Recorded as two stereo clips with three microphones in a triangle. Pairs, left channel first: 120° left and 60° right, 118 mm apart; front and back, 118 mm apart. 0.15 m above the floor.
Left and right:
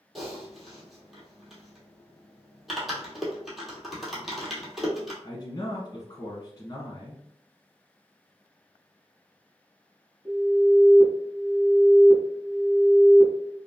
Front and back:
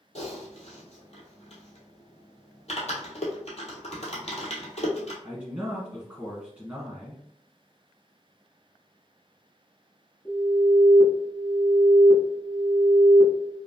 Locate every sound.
0.1 s typing on a keyboard: 30° left, 1.2 m
5.2 s a man speaking: 110° left, 1.4 m
10.2 s an alarm: 30° right, 1.0 m